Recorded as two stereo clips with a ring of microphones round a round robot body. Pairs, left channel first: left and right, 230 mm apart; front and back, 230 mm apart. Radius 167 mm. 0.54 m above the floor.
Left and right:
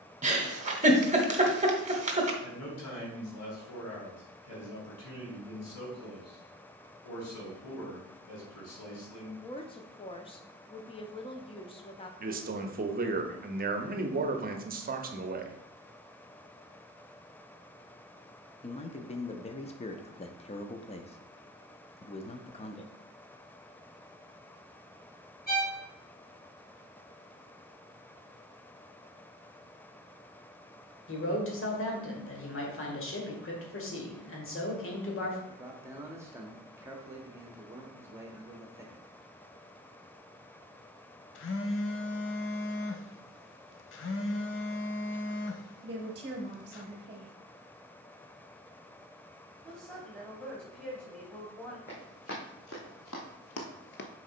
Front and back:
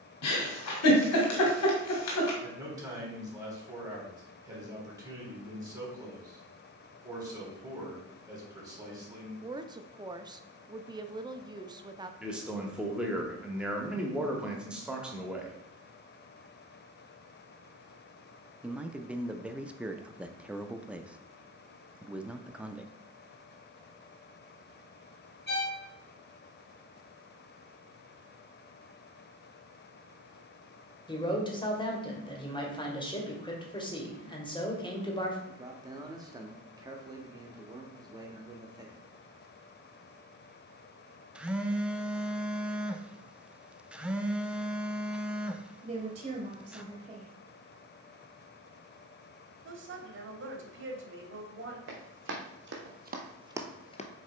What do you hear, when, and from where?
0.2 s a giggle: 30° right, 1.6 m
2.4 s a man speaking: 105° left, 4 m
9.4 s a woman speaking: 125° left, 0.6 m
12.2 s a man speaking: 95° right, 0.8 m
18.6 s a man speaking: 100° left, 0.6 m
25.5 s a violin: 40° left, 3.5 m
31.1 s a man speaking: 70° left, 2 m
35.5 s a man speaking: 145° right, 1.0 m
41.4 s a phone buzzing: 95° left, 0.5 m
45.8 s a woman speaking: 135° right, 1.1 m
49.6 s a woman speaking: 175° left, 1.5 m
51.9 s running footsteps: 150° left, 2.5 m; by 54.1 s 50° left, 0.9 m